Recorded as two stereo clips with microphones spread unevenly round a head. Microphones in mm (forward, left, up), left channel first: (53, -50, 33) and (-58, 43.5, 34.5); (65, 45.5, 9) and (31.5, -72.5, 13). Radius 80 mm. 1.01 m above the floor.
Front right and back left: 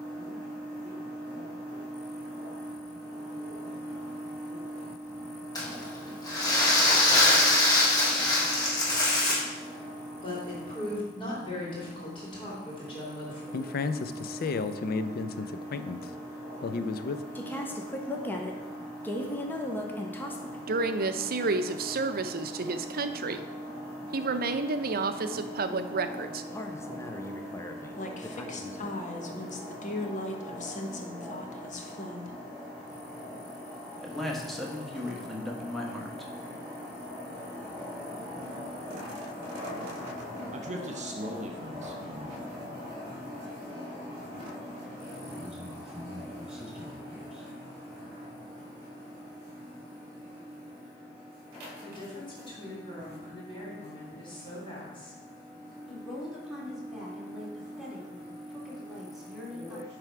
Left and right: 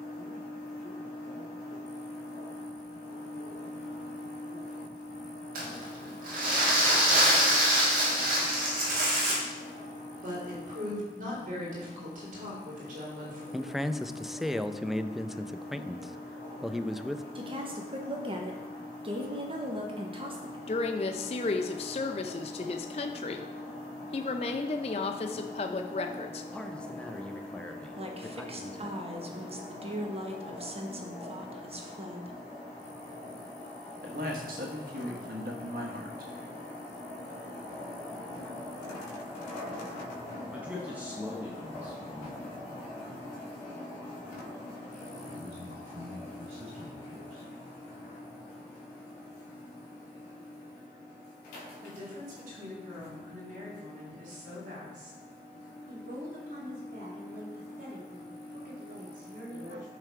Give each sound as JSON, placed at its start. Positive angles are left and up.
{"t": 5.5, "sound": "crumpling", "azimuth_deg": -105, "distance_m": 1.9}
{"t": 10.2, "sound": "a woman speaking", "azimuth_deg": -100, "distance_m": 3.0}
{"t": 13.5, "sound": "a man speaking", "azimuth_deg": -20, "distance_m": 0.5}
{"t": 17.4, "sound": "a woman speaking", "azimuth_deg": -110, "distance_m": 0.9}
{"t": 20.7, "sound": "a woman speaking", "azimuth_deg": 120, "distance_m": 0.5}
{"t": 26.5, "sound": "a man speaking", "azimuth_deg": 5, "distance_m": 0.7}
{"t": 28.0, "sound": "a woman speaking", "azimuth_deg": -70, "distance_m": 1.2}
{"t": 34.0, "sound": "a man speaking", "azimuth_deg": -130, "distance_m": 1.3}
{"t": 40.5, "sound": "a man speaking", "azimuth_deg": 175, "distance_m": 1.3}
{"t": 45.3, "sound": "a man speaking", "azimuth_deg": -135, "distance_m": 3.5}
{"t": 51.8, "sound": "a woman speaking", "azimuth_deg": -100, "distance_m": 3.5}
{"t": 55.9, "sound": "a woman speaking", "azimuth_deg": -135, "distance_m": 2.5}